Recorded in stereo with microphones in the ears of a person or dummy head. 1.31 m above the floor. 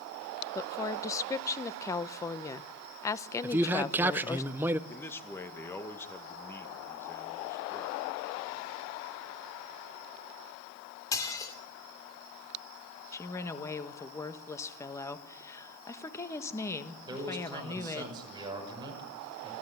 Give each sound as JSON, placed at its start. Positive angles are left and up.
{"t": 0.6, "sound": "a woman speaking", "side_deg": 20, "distance_m": 0.7}
{"t": 3.4, "sound": "a man speaking", "side_deg": -5, "distance_m": 0.6}
{"t": 4.9, "sound": "a man speaking", "side_deg": 20, "distance_m": 1.8}
{"t": 11.1, "sound": "dishes clattering", "side_deg": 25, "distance_m": 2.5}
{"t": 13.1, "sound": "a woman speaking", "side_deg": 20, "distance_m": 1.5}
{"t": 17.1, "sound": "a man speaking", "side_deg": -20, "distance_m": 5.5}